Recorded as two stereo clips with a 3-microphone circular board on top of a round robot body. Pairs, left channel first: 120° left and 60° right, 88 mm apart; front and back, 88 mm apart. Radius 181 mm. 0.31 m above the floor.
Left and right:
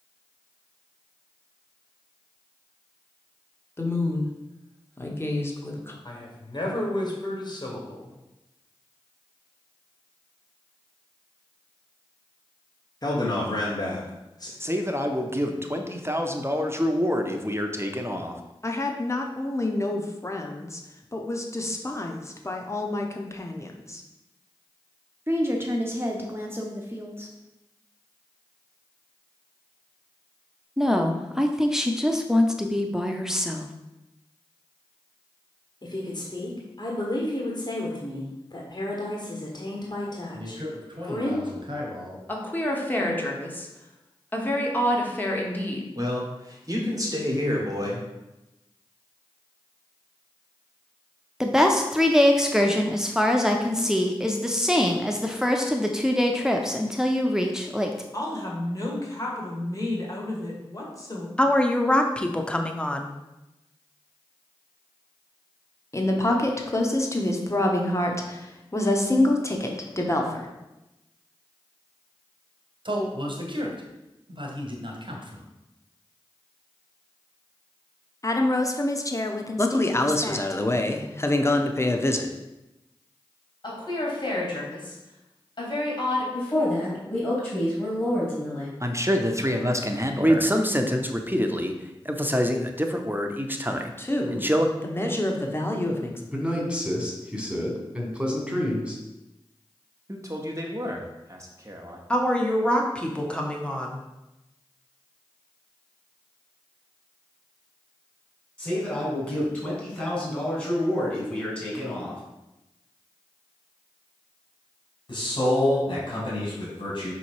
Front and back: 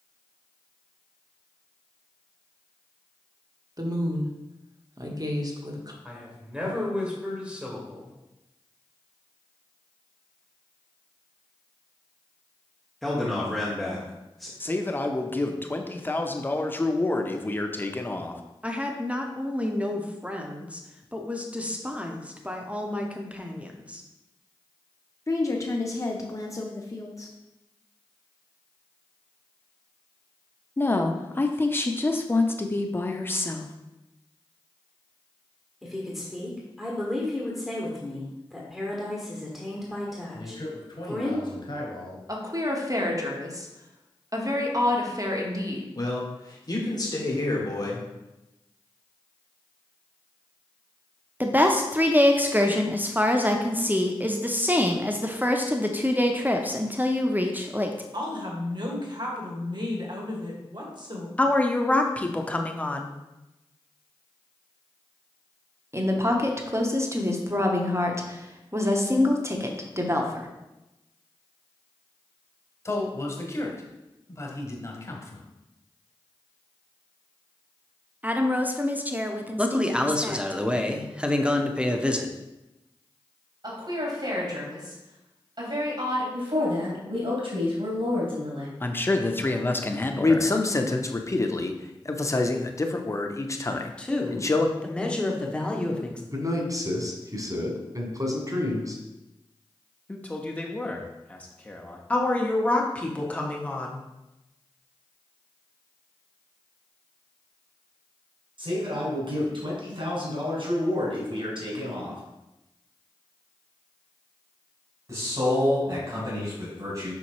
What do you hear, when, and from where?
3.8 s a woman speaking: 170° left, 1.5 m
6.0 s a man speaking: 110° left, 2 m
13.0 s a man speaking: 95° left, 1.4 m
14.6 s a man speaking: 40° right, 1.0 m
18.6 s a woman speaking: 120° left, 1.0 m
25.3 s a woman speaking: 15° right, 1.0 m
30.8 s a woman speaking: 15° left, 0.9 m
35.8 s a woman speaking: 95° left, 1.8 m
40.3 s a man speaking: 30° right, 3 m
42.3 s a woman speaking: 175° left, 1.6 m
46.0 s a man speaking: 25° right, 2 m
51.4 s a woman speaking: 135° right, 0.9 m
58.1 s a woman speaking: 165° left, 2 m
61.4 s a woman speaking: 55° left, 0.9 m
65.9 s a woman speaking: 150° left, 1.3 m
72.8 s a man speaking: 55° right, 1.7 m
78.2 s a woman speaking: 125° left, 1.0 m
79.6 s a man speaking: 115° left, 0.9 m
83.6 s a woman speaking: 145° left, 3.5 m
86.3 s a woman speaking: 175° right, 3.5 m
88.8 s a man speaking: 45° right, 0.9 m
90.2 s a man speaking: 10° right, 0.9 m
93.7 s a man speaking: 70° left, 1.3 m
96.3 s a man speaking: 140° right, 1.9 m
100.1 s a man speaking: 60° right, 1.1 m
102.1 s a woman speaking: 55° left, 1.5 m
108.6 s a man speaking: 170° right, 3.5 m
115.1 s a man speaking: 140° left, 3 m